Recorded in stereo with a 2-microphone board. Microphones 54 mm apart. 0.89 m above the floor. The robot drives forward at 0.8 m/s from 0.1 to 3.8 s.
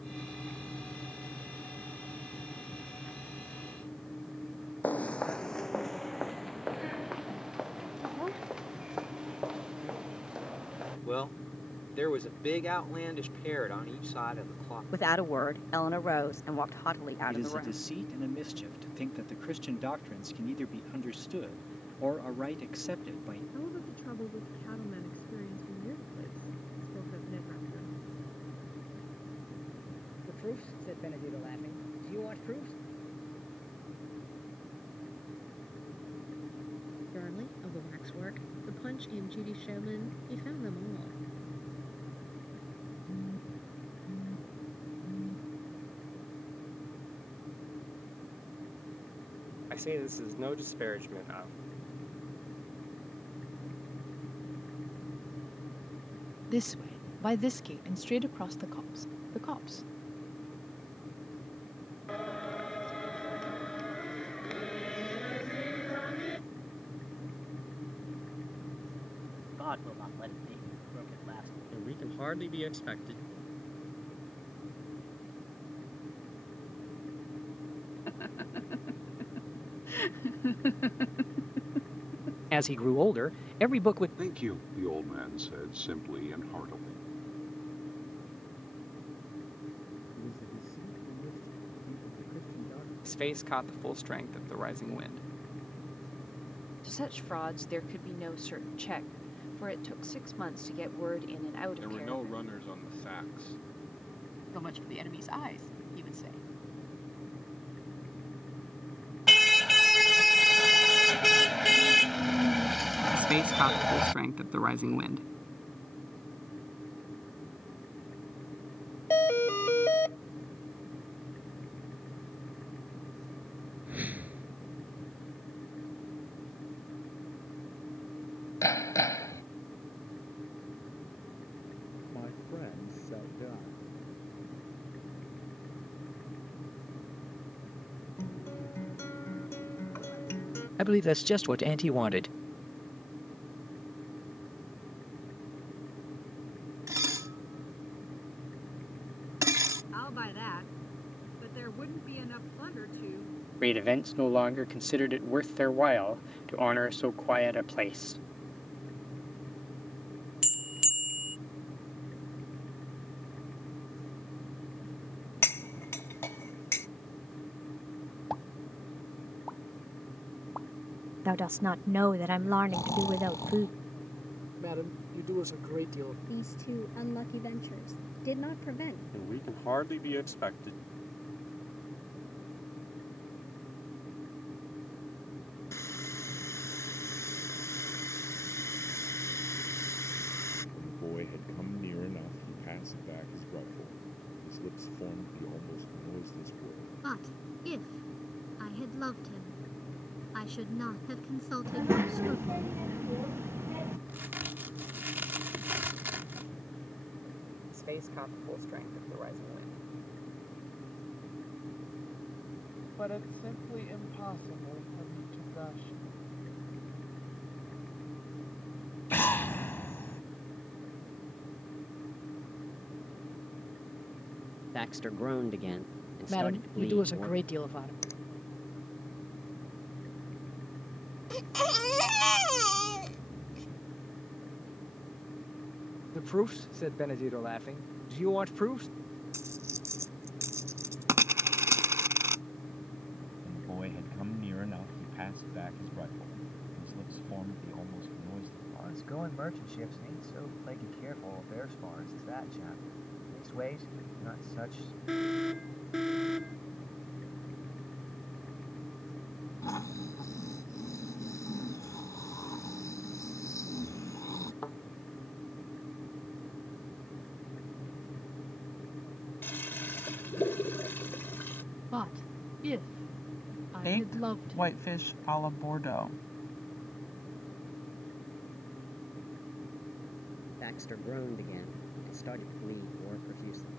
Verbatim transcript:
Well, there was a big outlandish parrot on each side of the clock. Without a word, Elena rose and walked haughtily out of the room. It is a deceit and a mischief to think that the Christian doctrines can either be understood or a right accepted by... How about the trouble with cattlemen experiencing your place? Spoke of Ned Rector. The proofs, said Benedetto, laughing. Do you want proofs? Darnley, of the waxwork, the Punch and Judy Showman, he found them all. I say this is no disparagement of. This way, by this gate, and straight across the copse. The copse. God will not let it be, broke at last. And we can hardly be expected. As he grew older, every book would... Thank you, the old man said simply and heartily. His face caught the full strength of the rising wind. To such frauds there could be no certain check, for it took six months to get word in and out of There were no runners on the facts. So much for the enemy's eyes, he would say. His face caught the full strength of the rising wind. My friend sat down. I believe that's just what Auntie wanted. Great events no longer considered it worth their while to honor so quiet a place. Thou dost not know that I'm learning to do without food. Madam, you do us a great deal. These two unlucky ventures did not prevent. And we can hardly be expected. Back his rifle. His lips formed the almost noiseless word. But if I had loved him, I should not have consulted your scruples. His face caught the full strength of the rising wind. But it's simply impossible for me to gush. Baxter groaned again and Madam, started to bleed. You do us a great deal of honor. The proofs, said Benedetto, laughing. Do you want proofs? When the boy had come near enough, he passed back his rifle. His lips formed the almost noiseless. Us going merchant ships ain't so plaguey careful of their spars as that chap. Leastways, not such. But if I had loved him. Whitefish a la Bordeaux. Baxter groaned again and started to bleed more profusely.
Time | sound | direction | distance
4.8 | footsteps | 35° left (ahead or behind) | ?
11.1 | a man speaking | 25° left (ahead or behind) | ?
14.9 | a woman speaking | 60° left (ahead or behind) | ?
17.3 | a man speaking | 5° right (ahead or behind) | ?
23.5 | a woman speaking | 30° left (ahead or behind) | ?
30.3 | a man speaking | 25° left (ahead or behind) | ?
37.1 | a woman speaking | 10° left (ahead or behind) | ?
43.0 | a phone buzzing | 30° left (ahead or behind) | ?
49.7 | a man speaking | 45° right (ahead or behind) | ?
56.5 | a woman speaking | 5° left (ahead or behind) | ?
62.1 | singing | 10° left (ahead or behind) | ?
69.6 | a man speaking | 30° right (ahead or behind) | ?
71.7 | a man speaking | 10° left (ahead or behind) | ?
78.1 | laughter | 55° left (ahead or behind) | ?
82.5 | a man speaking | 10° left (ahead or behind) | ?
84.2 | a man speaking | 20° right (ahead or behind) | ?
90.2 | a man speaking | 85° left | ?
93.0 | a man speaking | 15° left (ahead or behind) | ?
96.8 | a woman speaking | 20° left (ahead or behind) | ?
101.8 | a man speaking | 25° left (ahead or behind) | ?
104.5 | a woman speaking | 15° left (ahead or behind) | ?
109.3 | a car horn | centre (ahead or behind) | ?
113.1 | a man speaking | 25° right (ahead or behind) | ?
119.1 | a doorbell | 50° left (ahead or behind) | ?
123.9 | a whoosh | 30° right (ahead or behind) | ?
128.6 | hammering | 85° left | ?
132.1 | a man speaking | 75° left (ahead or behind) | ?
138.2 | a guitar | 55° left (ahead or behind) | ?
140.8 | a man speaking | 10° left (ahead or behind) | ?
146.9 | dishes clattering | 80° right | ?
149.9 | a woman speaking | 40° left (ahead or behind) | ?
153.6 | a man speaking | 10° left (ahead or behind) | ?
160.4 | a bell | 15° right (ahead or behind) | ?
165.4 | cutlery clinking | 55° left (ahead or behind) | ?
168.3 | a pop | 5° left (ahead or behind) | ?
171.2 | a woman speaking | 50° right (ahead or behind) | ?
172.7 | snoring | 85° left | ?
174.6 | a man speaking | 80° right | ?
176.3 | a woman speaking | 70° left (ahead or behind) | ?
179.1 | a man speaking | 65° left (ahead or behind) | ?
185.7 | sawing | 60° left (ahead or behind) | ?
190.8 | a man speaking | 60° left (ahead or behind) | ?
197.0 | a woman speaking | 5° left (ahead or behind) | ?
201.7 | a child speaking | 55° right (ahead or behind) | ?
204.1 | a crack | 40° right (ahead or behind) | ?
207.7 | a man speaking | 65° right (ahead or behind) | ?
213.0 | a woman speaking | 30° left (ahead or behind) | ?
219.1 | an explosion | 45° left (ahead or behind) | ?
224.7 | a man speaking | centre (ahead or behind) | ?
226.3 | a man speaking | 25° left (ahead or behind) | ?
228.0 | a finger snap | 75° left (ahead or behind) | ?
231.3 | a baby crying | 5° left (ahead or behind) | ?
236.1 | a man speaking | 10° left (ahead or behind) | ?
239.3 | a dropped coin | 65° right (ahead or behind) | ?
243.4 | a man speaking | 30° right (ahead or behind) | ?
248.7 | a man speaking | 15° left (ahead or behind) | ?
255.1 | an alarm | 10° right (ahead or behind) | ?
259.6 | snoring | 80° left | ?
264.6 | a thud | 30° left (ahead or behind) | ?
269.4 | a toilet flushing | 45° left (ahead or behind) | ?
271.9 | a woman speaking | 25° right (ahead or behind) | ?
273.8 | a woman speaking | 60° left (ahead or behind) | ?
280.6 | a man speaking | 70° left (ahead or behind) | ?